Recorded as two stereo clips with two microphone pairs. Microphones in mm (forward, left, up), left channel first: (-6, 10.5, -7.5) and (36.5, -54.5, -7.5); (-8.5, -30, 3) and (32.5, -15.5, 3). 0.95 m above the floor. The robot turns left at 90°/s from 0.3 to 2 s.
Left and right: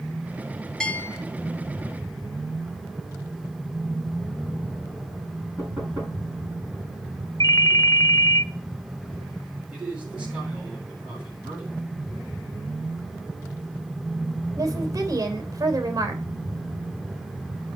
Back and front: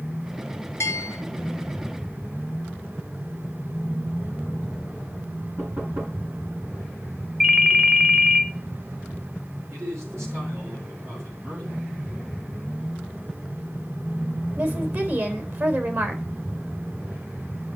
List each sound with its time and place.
0.8 s a bell: 155° right, 0.7 m; by 1.2 s 165° left, 0.7 m
5.6 s knocking: 15° left, 8.5 m
7.4 s a ringtone: 90° left, 0.8 m
9.7 s a man speaking: 20° left, 8.5 m
14.6 s a woman speaking: 10° right, 3.5 m